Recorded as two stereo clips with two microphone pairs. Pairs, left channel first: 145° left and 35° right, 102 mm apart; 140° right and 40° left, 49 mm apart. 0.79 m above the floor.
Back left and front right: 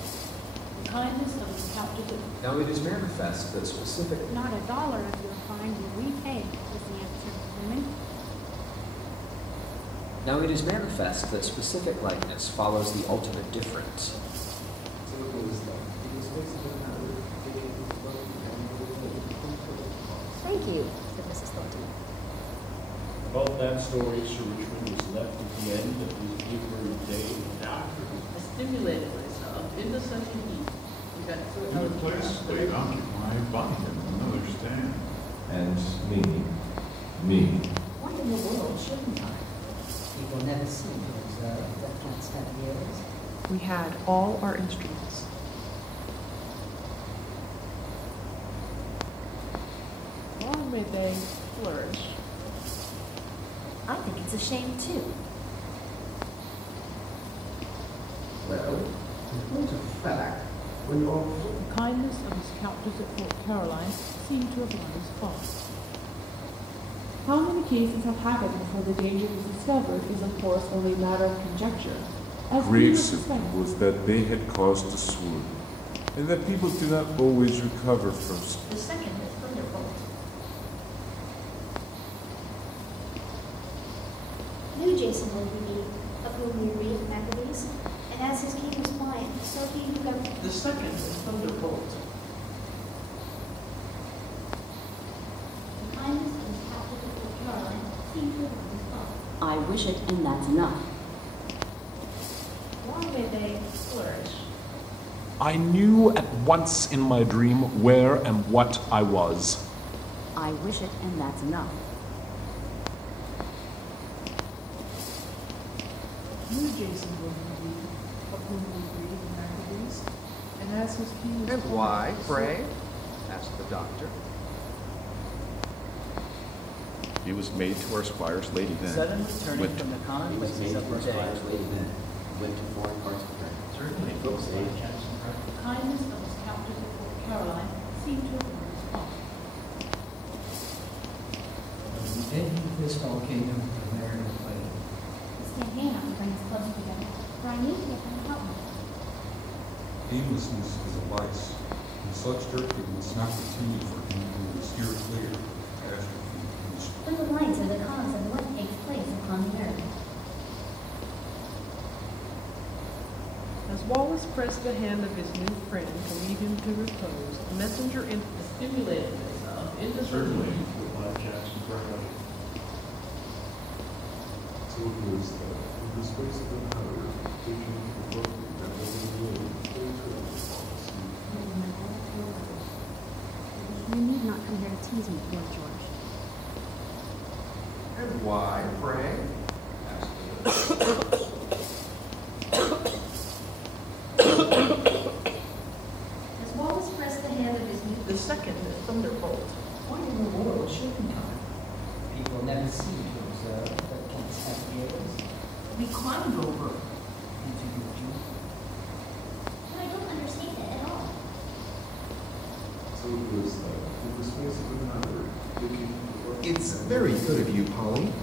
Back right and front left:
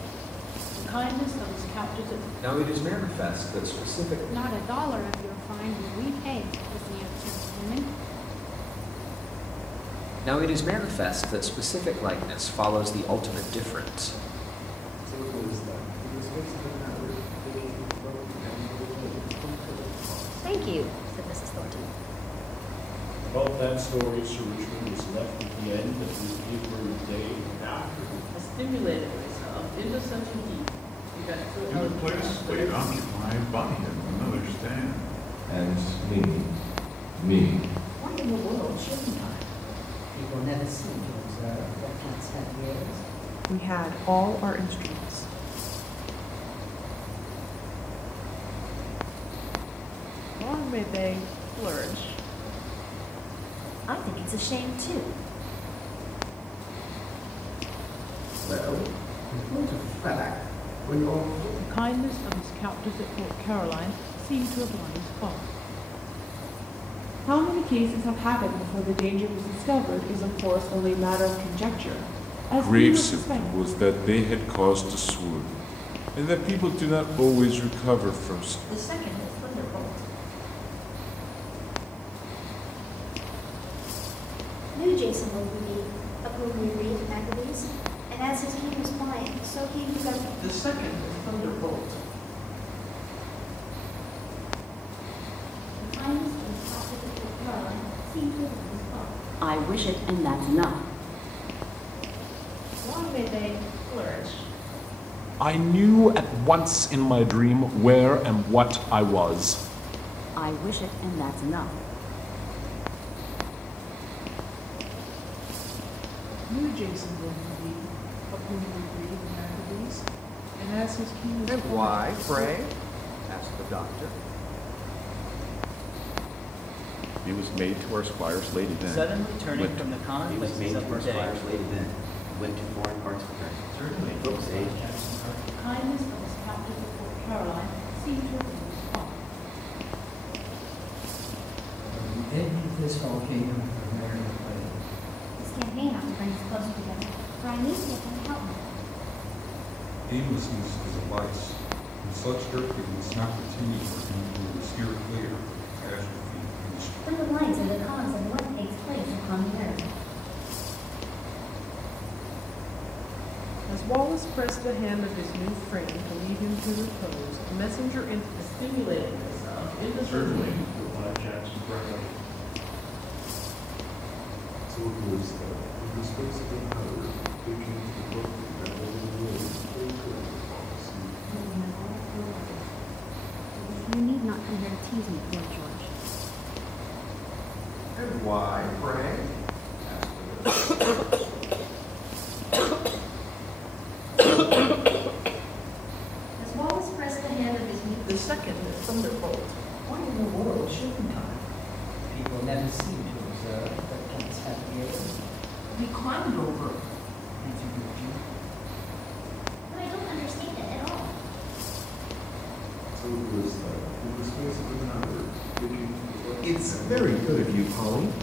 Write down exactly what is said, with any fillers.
Kindness that was captured. Now it is manifest that specific. Not a dollar of your fine will we pay, was the answer of the women. Now it is manifest that specific likeness follows the ultimate difference. Thank you, said Missus Thornton. About that story, Sir Richmond was left at the end of his Hebrew day after. I stimulated myself into such a heat. You got to it. The place stayed occupied by him, another stand. And me. Me. What in the world shouldn't I? People never seem to observe that cats have ears. We had all our instruments. Long may they flourish. I think it's a shame, too. Well, in point of fact, when your... The kindness of his captors at Fort Caroline seemed to have run his course. How many cases have happened before the danger was discovered is, of course, only a matter of conjecture. As Graves was that they had caused the swoon, and that people do not always recover from... The second is thunderbolt. Knew Jason would be, of whom we read in Maccabees, and as his king was flying, so he who got... The second is thunderbolt. The kindness of the captive of Caroline seemed to have been I wish it, and that's enough. Long may they flourish. I knew at once in my dream where and what I was. I wish it, and that's enough. Knew Jason William of whom we read in Maccabees, and as his king was... And why, pray? Asked the doctor. He was made to our squire's lady then. Suddenly turning Went from the common places of her day. Squire's lady then. Went to foreign parts of the country. Certainly, books age. The kindness of his captive at Fort Caroline seemed to have been responded. The end of this whole kingdom of Mary McLean. This campaign ought to bring us closer together, for I need to get them to help me. Aimlessness is a vice, and such dirt that must not continue for him who is here clear of catastrophe. But the lights are the cause of what takes place upon the earth. As Wallace pressed the hand of his new friend to lead him to repose, a messenger in stimulated myself into certainly replied Jackson Brown. So it was that in the space of an hour, they came to the book that was in the room, they could policy. You need not come here to tease me, Lord George. And why, pray? Asked the As Wallace pressed the hand of his meat, the second is thunderbolt. Why in the world shouldn't I? People never seem to observe that cats have ears. We climbed over into your view. But I don't understand it at all. So it was uh, in the space of an hour. It's very good of you, Polly.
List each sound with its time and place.
0.8 s a woman speaking: 155° left, 2 m
2.4 s a man speaking: 95° left, 1.9 m
4.3 s a woman speaking: 40° right, 0.9 m
10.2 s a man speaking: 130° left, 1.2 m
15.1 s a man speaking: straight behind, 3.5 m
20.4 s a woman speaking: 15° right, 0.6 m
23.3 s a man speaking: 140° right, 2.5 m
28.3 s a woman speaking: 95° left, 2.5 m
31.7 s a man speaking: 165° left, 2 m
35.5 s a man speaking: 155° right, 5.5 m
38.0 s a man speaking: 160° right, 3 m
43.5 s a woman speaking: 135° right, 0.7 m
50.4 s a woman speaking: 175° left, 0.7 m
53.9 s a woman speaking: 150° right, 1.2 m
58.4 s a man speaking: 155° right, 5.5 m
61.6 s a woman speaking: 160° left, 0.6 m
67.3 s a woman speaking: 55° right, 0.9 m
72.5 s a man speaking: 130° left, 0.9 m
78.7 s a woman speaking: 120° right, 3.5 m
84.8 s a woman speaking: 170° left, 2.5 m
90.4 s a woman speaking: 165° right, 5 m
95.8 s a woman speaking: 135° right, 6.5 m
99.4 s a woman speaking: 5° right, 1.4 m
102.8 s a woman speaking: 150° left, 3 m
105.4 s a man speaking: 70° left, 0.6 m
110.4 s a woman speaking: 155° right, 0.6 m
116.5 s a woman speaking: 105° left, 1.0 m
121.5 s a man speaking: 70° left, 0.9 m
127.2 s a man speaking: 65° left, 0.8 m
128.9 s a man speaking: 100° left, 1.3 m
130.3 s a man speaking: 15° right, 1.7 m
133.7 s a man speaking: 135° right, 5 m
135.5 s a woman speaking: 140° right, 5.5 m
141.9 s a man speaking: 125° right, 3.5 m
145.4 s a woman speaking: 150° left, 1.6 m
150.1 s a man speaking: 160° right, 3 m
157.1 s a woman speaking: 145° right, 4.5 m
163.7 s a woman speaking: 140° right, 1.0 m
168.3 s a woman speaking: 130° right, 4 m
170.0 s a man speaking: 170° right, 4.5 m
174.7 s a man speaking: 160° right, 2 m
181.2 s a woman speaking: straight behind, 5.5 m
183.9 s a woman speaking: 20° left, 0.5 m
187.9 s a man speaking: 125° right, 4.5 m
190.4 s a cough: 95° right, 0.9 m
196.4 s a woman speaking: 170° right, 6 m
198.1 s a woman speaking: 30° left, 1.6 m
199.9 s a man speaking: 165° left, 3.5 m
205.7 s a woman speaking: 105° right, 4 m
209.7 s a woman speaking: 175° left, 3 m
212.9 s a man speaking: 175° right, 4 m
216.4 s a man speaking: 120° right, 2.5 m